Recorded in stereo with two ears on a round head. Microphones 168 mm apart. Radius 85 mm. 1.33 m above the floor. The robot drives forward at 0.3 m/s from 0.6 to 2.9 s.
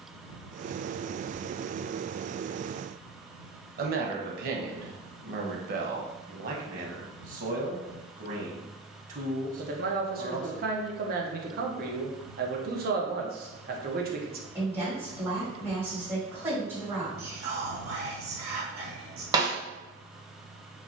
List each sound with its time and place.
3.8 s a woman speaking: 50° right (ahead or behind), 0.7 m
6.3 s a man speaking: 45° right (ahead or behind), 0.7 m
9.6 s a man speaking: 55° right (ahead or behind), 0.7 m
14.6 s a woman speaking: 10° right (ahead or behind), 1.6 m
17.2 s whispering: 85° right, 1.1 m
19.3 s a snare drum: 20° right (ahead or behind), 0.7 m